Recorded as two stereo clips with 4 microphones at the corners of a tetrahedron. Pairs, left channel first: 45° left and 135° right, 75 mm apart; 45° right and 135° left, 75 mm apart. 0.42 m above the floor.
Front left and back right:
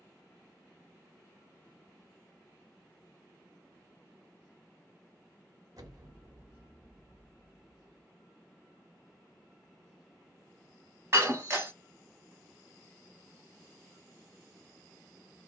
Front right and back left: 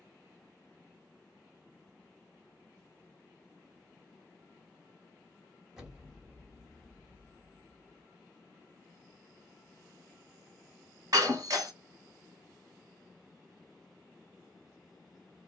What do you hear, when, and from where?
5.8 s an explosion: 145° right, 1.1 m
11.1 s breaking glass: 170° left, 1.0 m